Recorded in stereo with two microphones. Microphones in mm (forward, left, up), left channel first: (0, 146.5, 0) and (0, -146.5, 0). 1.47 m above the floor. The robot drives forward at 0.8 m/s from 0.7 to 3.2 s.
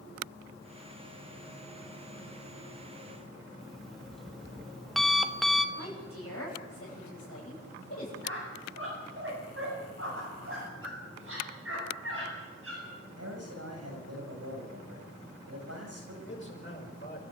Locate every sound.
3.6 s an alarm clock: centre (ahead or behind), 1.4 m
5.8 s a woman speaking: 55° left (ahead or behind), 9.5 m
8.2 s a squeak: 50° right (ahead or behind), 9 m
13.2 s a man speaking: 65° right (ahead or behind), 6.5 m
16.2 s a man speaking: 45° left (ahead or behind), 5.5 m